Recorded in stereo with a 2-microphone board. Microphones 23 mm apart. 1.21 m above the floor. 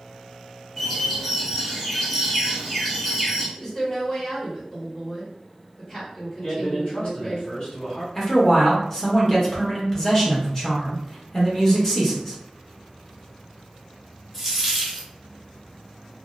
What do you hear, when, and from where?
0.8 s a bird: 5° right (ahead or behind), 1.4 m
3.6 s a woman speaking: 25° left (ahead or behind), 1.3 m
6.4 s a man speaking: 60° left (ahead or behind), 1.6 m
8.2 s a man speaking: 15° left (ahead or behind), 1.1 m
14.3 s a dropped coin: 5° right (ahead or behind), 1.3 m